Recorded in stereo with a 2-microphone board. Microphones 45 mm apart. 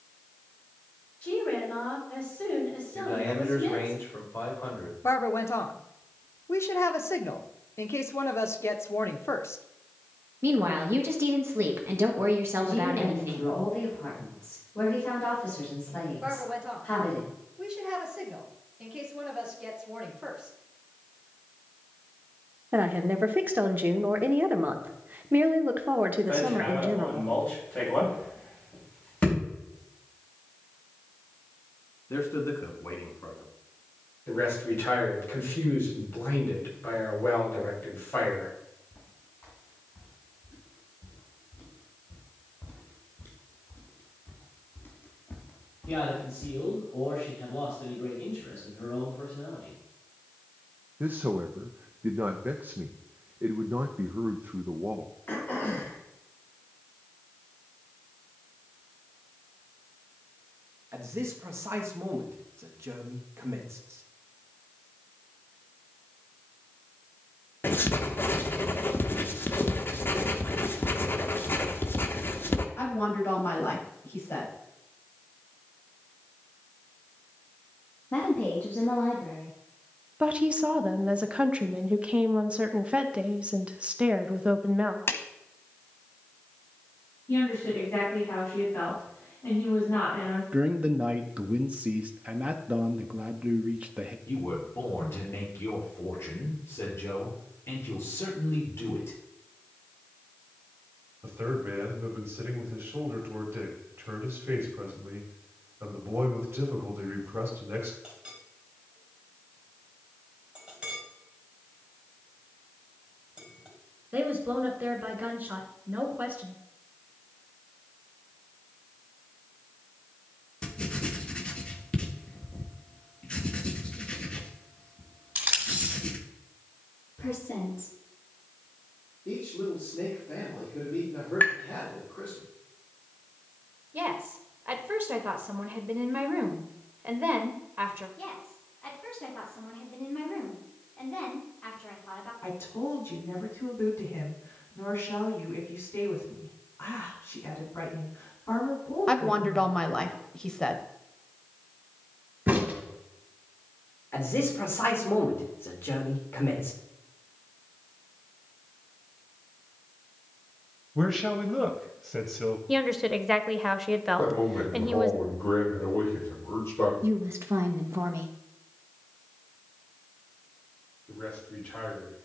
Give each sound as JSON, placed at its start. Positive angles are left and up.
{"t": 1.2, "sound": "a woman speaking", "side_deg": 30, "distance_m": 4.5}
{"t": 2.9, "sound": "a man speaking", "side_deg": 60, "distance_m": 2.5}
{"t": 5.0, "sound": "a woman speaking", "side_deg": 80, "distance_m": 0.8}
{"t": 10.4, "sound": "a woman speaking", "side_deg": -65, "distance_m": 1.6}
{"t": 12.6, "sound": "a woman speaking", "side_deg": 40, "distance_m": 5.0}
{"t": 16.2, "sound": "a woman speaking", "side_deg": -15, "distance_m": 2.0}
{"t": 22.7, "sound": "a woman speaking", "side_deg": -45, "distance_m": 0.9}
{"t": 26.3, "sound": "hammering", "side_deg": 35, "distance_m": 3.5}
{"t": 32.1, "sound": "a man speaking", "side_deg": 80, "distance_m": 2.0}
{"t": 34.3, "sound": "a man speaking", "side_deg": 55, "distance_m": 5.0}
{"t": 38.9, "sound": "footsteps", "side_deg": 65, "distance_m": 4.5}
{"t": 45.9, "sound": "a man speaking", "side_deg": 60, "distance_m": 3.0}
{"t": 51.0, "sound": "a man speaking", "side_deg": -40, "distance_m": 0.6}
{"t": 55.3, "sound": "throat clearing", "side_deg": 45, "distance_m": 3.0}
{"t": 60.9, "sound": "a man speaking", "side_deg": -75, "distance_m": 1.5}
{"t": 67.6, "sound": "writing", "side_deg": 55, "distance_m": 0.9}
{"t": 72.8, "sound": "a woman speaking", "side_deg": 60, "distance_m": 4.5}
{"t": 78.1, "sound": "a woman speaking", "side_deg": 40, "distance_m": 1.2}
{"t": 80.2, "sound": "a woman speaking", "side_deg": -25, "distance_m": 0.7}
{"t": 85.1, "sound": "a clap", "side_deg": 60, "distance_m": 0.9}
{"t": 87.3, "sound": "a woman speaking", "side_deg": 65, "distance_m": 4.0}
{"t": 90.5, "sound": "a man speaking", "side_deg": -30, "distance_m": 0.6}
{"t": 94.3, "sound": "a man speaking", "side_deg": 70, "distance_m": 4.5}
{"t": 101.2, "sound": "a man speaking", "side_deg": -70, "distance_m": 2.0}
{"t": 108.0, "sound": "a clink", "side_deg": -20, "distance_m": 3.0}
{"t": 114.1, "sound": "a woman speaking", "side_deg": -45, "distance_m": 2.0}
{"t": 120.6, "sound": "writing", "side_deg": 25, "distance_m": 1.0}
{"t": 125.3, "sound": "tape being pulled", "side_deg": -45, "distance_m": 2.0}
{"t": 127.2, "sound": "a woman speaking", "side_deg": 70, "distance_m": 4.0}
{"t": 129.2, "sound": "a man speaking", "side_deg": 35, "distance_m": 3.0}
{"t": 131.4, "sound": "tapping", "side_deg": 40, "distance_m": 1.0}
{"t": 133.9, "sound": "a woman speaking", "side_deg": -50, "distance_m": 1.3}
{"t": 138.2, "sound": "a woman speaking", "side_deg": 25, "distance_m": 4.0}
{"t": 142.4, "sound": "a woman speaking", "side_deg": 65, "distance_m": 4.5}
{"t": 149.1, "sound": "a woman speaking", "side_deg": 15, "distance_m": 0.8}
{"t": 152.5, "sound": "a crack", "side_deg": -45, "distance_m": 2.0}
{"t": 154.1, "sound": "a man speaking", "side_deg": 55, "distance_m": 2.5}
{"t": 160.9, "sound": "a man speaking", "side_deg": -5, "distance_m": 0.8}
{"t": 162.7, "sound": "a woman speaking", "side_deg": -5, "distance_m": 0.7}
{"t": 164.2, "sound": "a man speaking", "side_deg": 70, "distance_m": 5.0}
{"t": 167.0, "sound": "a woman speaking", "side_deg": -75, "distance_m": 1.1}
{"t": 171.1, "sound": "a man speaking", "side_deg": 25, "distance_m": 4.5}